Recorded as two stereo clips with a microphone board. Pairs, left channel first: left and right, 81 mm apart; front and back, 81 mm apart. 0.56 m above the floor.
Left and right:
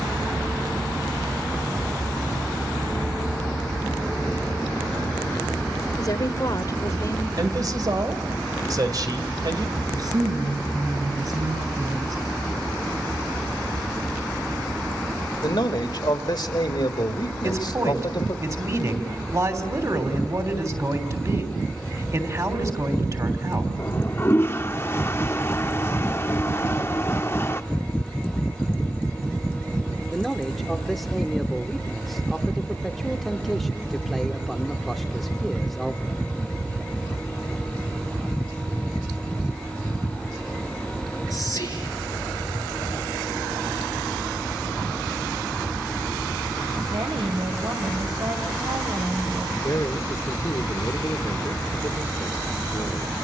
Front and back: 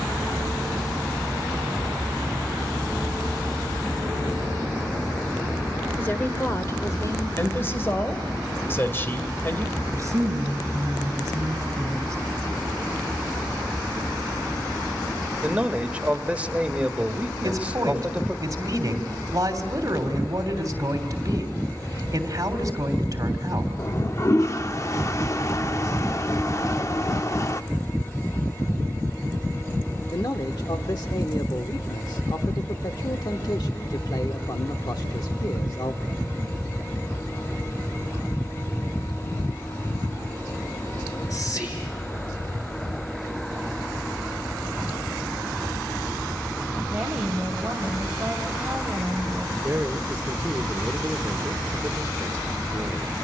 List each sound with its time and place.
6.0 s a woman speaking: 65° left, 1.9 m; by 7.3 s 45° left, 2 m
7.4 s a man speaking: 60° right, 2.5 m
9.8 s a woman speaking: 125° right, 8 m
15.4 s a man speaking: 110° left, 1.6 m
17.4 s a man speaking: 135° right, 3 m
23.8 s a toilet flushing: 40° left, 0.8 m
30.1 s a man speaking: straight ahead, 1.1 m
41.3 s whispering: 45° left, 7 m
46.9 s a woman speaking: 105° right, 3 m
49.6 s a man speaking: 125° left, 1.1 m